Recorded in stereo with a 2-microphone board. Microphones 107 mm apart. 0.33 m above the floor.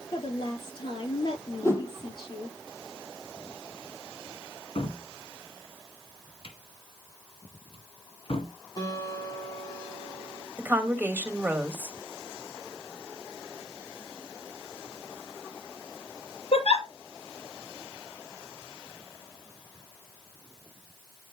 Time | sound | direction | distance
0.1 | a woman speaking | 50° left (ahead or behind) | 5.5 m
1.6 | a whoosh | 25° left (ahead or behind) | 3 m
4.8 | a cupboard door | 65° left (ahead or behind) | 1.3 m
8.8 | a guitar | 35° left (ahead or behind) | 3 m
10.6 | a woman speaking | 20° right (ahead or behind) | 1.9 m
16.5 | a giggle | 65° left (ahead or behind) | 5 m